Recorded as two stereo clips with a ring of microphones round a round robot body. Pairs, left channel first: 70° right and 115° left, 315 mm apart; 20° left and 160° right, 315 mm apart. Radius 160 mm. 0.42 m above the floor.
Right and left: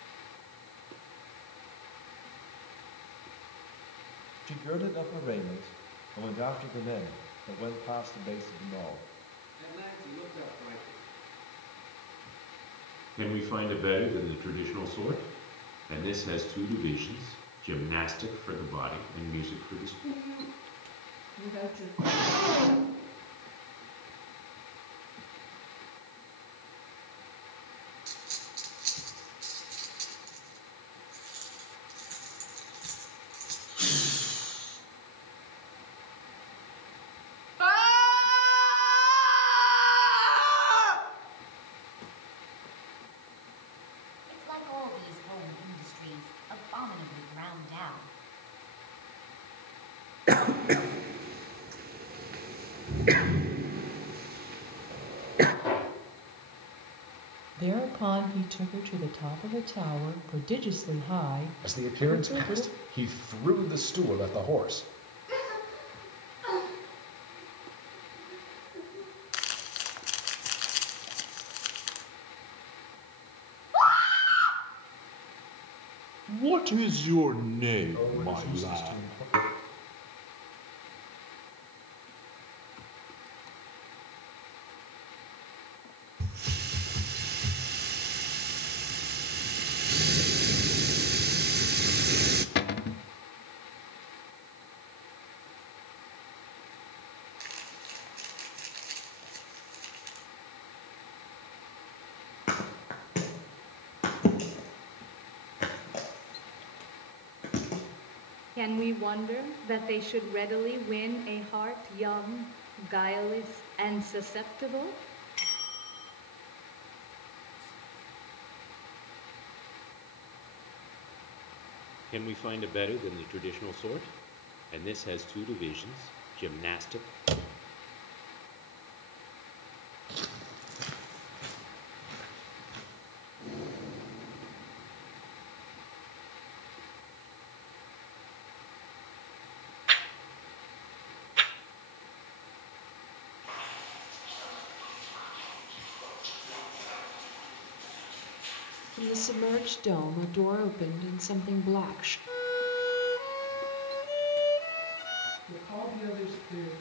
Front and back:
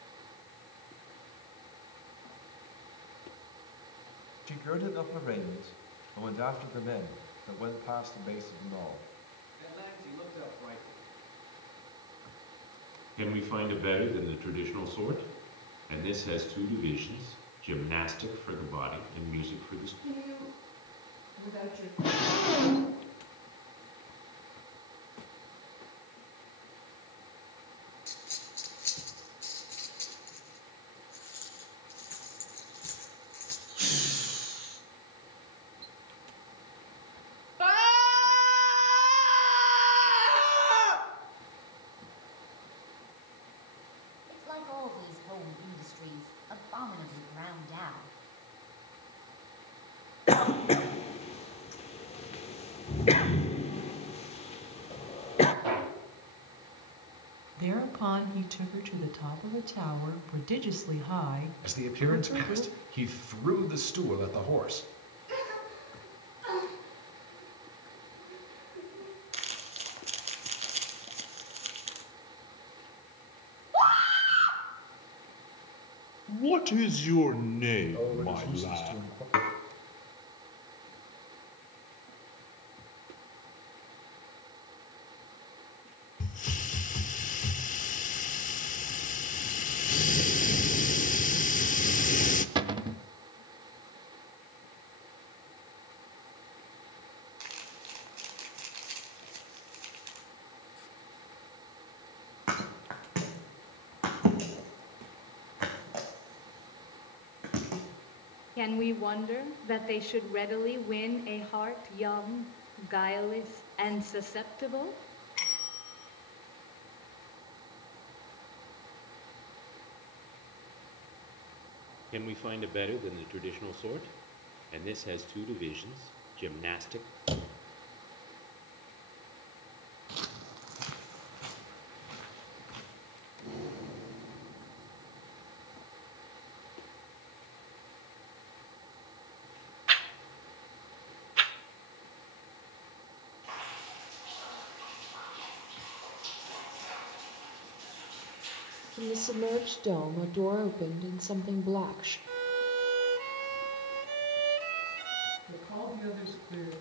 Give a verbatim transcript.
She girded up her raiment, and went after the men that went past the base of the knoll. At last he looked up brightly. Can we find it better than the traditional sword? And this has two divisions, gymnastic for the body and music for the spirit. Without your... Thereupon he took her to the top of a tower, prodigiously high. As the appearance passed, he threw the stool at the horse. What is your name, oh, my lad? Can we wonder that they should readily win a heart young, guileless, and susceptible? Can we find it better than the traditional sword? And this has two divisions, gymnastic. In the submerged dome, a door opened and something black. You'll call the others clear.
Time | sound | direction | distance
4.5 | a man speaking | straight ahead | 2 m
9.6 | a man speaking | 175° right | 6 m
13.2 | a man speaking | 170° right | 4 m
20.0 | a woman speaking | 150° right | 5 m
22.0 | a scream | 95° left | 3.5 m
28.1 | a dropped coin | 105° left | 3.5 m
33.7 | laughter | 155° right | 7 m
37.6 | a shout | 140° left | 1.8 m
44.3 | a woman speaking | 125° left | 3.5 m
50.3 | a cough | 80° left | 0.8 m
55.6 | hammering | 145° right | 9.5 m
57.6 | a woman speaking | 175° right | 1.7 m
61.6 | a man speaking | 175° right | 2.0 m
65.3 | a gasp | 155° right | 7.5 m
69.3 | crumpling | 85° right | 1.5 m
73.7 | a scream | 90° right | 2.5 m
76.3 | a man speaking | 60° left | 1.2 m
77.9 | a man speaking | 65° right | 2.0 m
79.3 | dishes clattering | 70° left | 2.5 m
86.2 | a hiss | 75° left | 0.7 m
92.5 | a cupboard door | 90° right | 0.6 m
97.4 | crumpling | 170° left | 3 m
102.5 | a thud | 135° right | 3.5 m
108.6 | a woman speaking | 70° left | 1.3 m
115.4 | a bell | straight ahead | 3 m
122.1 | a man speaking | 115° right | 0.8 m
127.3 | a drawer | 130° left | 0.6 m
130.1 | footsteps | 165° left | 0.7 m
133.4 | breathing | 140° right | 6 m
139.9 | a whoosh | 160° left | 0.6 m
143.4 | dripping | 150° right | 6.5 m
149.0 | a woman speaking | 85° right | 1.2 m
152.3 | a violin | 145° right | 0.7 m
155.5 | a woman speaking | 110° right | 7.5 m